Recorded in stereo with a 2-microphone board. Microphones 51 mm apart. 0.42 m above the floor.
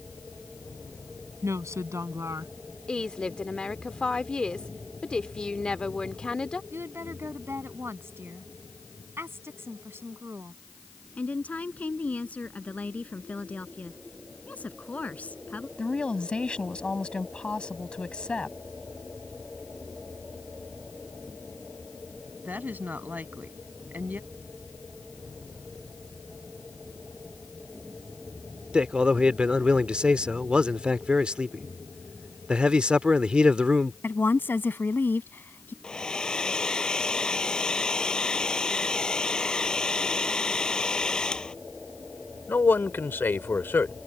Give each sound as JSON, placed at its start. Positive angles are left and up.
{"t": 1.4, "sound": "a woman speaking", "side_deg": -75}
{"t": 2.9, "sound": "a woman speaking", "side_deg": 15}
{"t": 6.7, "sound": "a woman speaking", "side_deg": -50}
{"t": 11.2, "sound": "a woman speaking", "side_deg": 25}
{"t": 15.8, "sound": "a woman speaking", "side_deg": 20}
{"t": 22.4, "sound": "a woman speaking", "side_deg": -35}
{"t": 28.7, "sound": "a man speaking", "side_deg": -20}
{"t": 34.0, "sound": "a woman speaking", "side_deg": 40}
{"t": 35.8, "sound": "a hair dryer", "side_deg": 15}
{"t": 42.5, "sound": "a man speaking", "side_deg": 45}